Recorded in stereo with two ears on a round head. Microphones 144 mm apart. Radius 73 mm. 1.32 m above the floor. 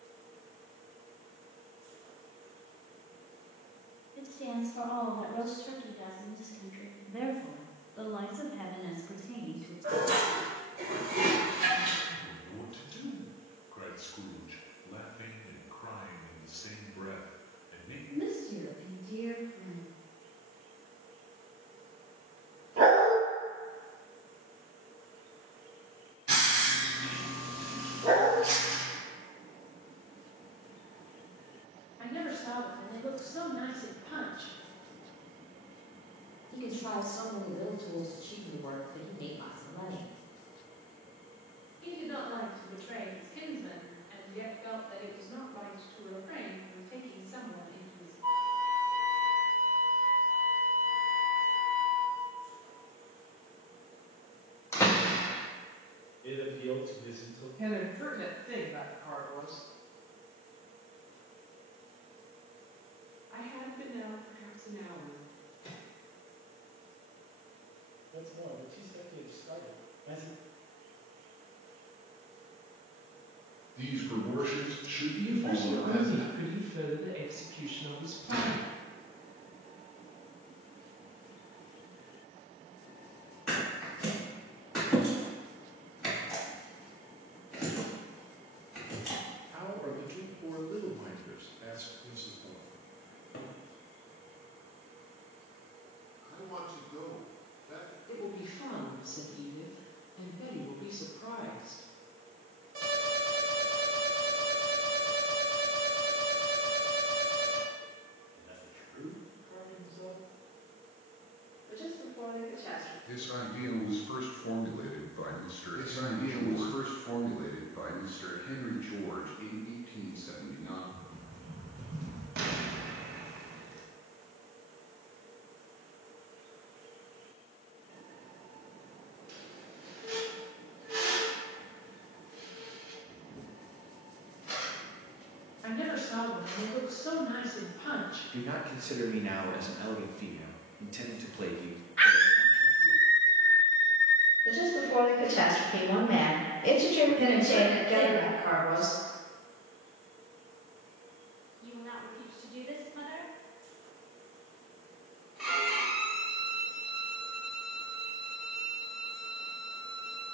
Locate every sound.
4.2 s a woman speaking: 45° left (ahead or behind), 1.2 m
7.1 s a woman speaking: 5° left (ahead or behind), 0.8 m
9.8 s dishes clattering: 55° right (ahead or behind), 0.9 m
12.1 s a man speaking: 35° left (ahead or behind), 0.7 m
18.1 s a woman speaking: 10° right (ahead or behind), 1.3 m
22.8 s a dog barking: 45° right (ahead or behind), 1.1 m
26.3 s a hiss: 35° right (ahead or behind), 1.3 m
28.0 s a dog barking: 25° right (ahead or behind), 1.0 m
32.0 s a woman speaking: 5° left (ahead or behind), 1.3 m
36.5 s a woman speaking: 30° left (ahead or behind), 0.9 m
41.8 s a woman speaking: 10° left (ahead or behind), 1.9 m
48.2 s a flute: 20° right (ahead or behind), 1.0 m
54.7 s a door slam: 20° left (ahead or behind), 0.6 m
56.2 s a man speaking: 15° left (ahead or behind), 1.8 m
57.6 s a woman speaking: 20° right (ahead or behind), 1.5 m
63.3 s a woman speaking: 15° right (ahead or behind), 1.3 m
65.6 s a microwave: 40° left (ahead or behind), 1.7 m
68.1 s a man speaking: 75° right (ahead or behind), 1.1 m
73.8 s a man speaking: 10° right (ahead or behind), 1.4 m
75.2 s a woman speaking: 70° right (ahead or behind), 1.2 m
78.3 s a gunshot: 15° right (ahead or behind), 1.3 m
83.5 s a thud: 5° left (ahead or behind), 1.7 m
89.5 s a man speaking: 15° right (ahead or behind), 0.6 m
93.1 s a cupboard door: 55° left (ahead or behind), 0.7 m
96.2 s a man speaking: centre (ahead or behind), 1.3 m
98.1 s a woman speaking: 30° left (ahead or behind), 1.1 m
102.8 s an alarm: 55° right (ahead or behind), 1.2 m
108.3 s a man speaking: 60° right (ahead or behind), 1.0 m
111.7 s a woman speaking: 10° left (ahead or behind), 1.6 m
113.1 s a man speaking: 75° left (ahead or behind), 0.5 m
115.7 s a man speaking: 15° left (ahead or behind), 0.6 m
120.9 s a rattle: 50° right (ahead or behind), 0.6 m
122.4 s an explosion: 65° right (ahead or behind), 0.5 m
129.3 s a squeak: 65° right (ahead or behind), 0.9 m
133.1 s a camera shutter: 10° left (ahead or behind), 1.8 m
135.6 s a woman speaking: 20° left (ahead or behind), 1.1 m
138.3 s a man speaking: 50° right (ahead or behind), 0.7 m
142.0 s a scream: 10° left (ahead or behind), 1.4 m
144.4 s a woman speaking: 50° left (ahead or behind), 0.9 m
147.2 s a woman speaking: 75° right (ahead or behind), 1.1 m
151.6 s a woman speaking: 80° right, 1.2 m
155.4 s a violin: 5° right (ahead or behind), 0.8 m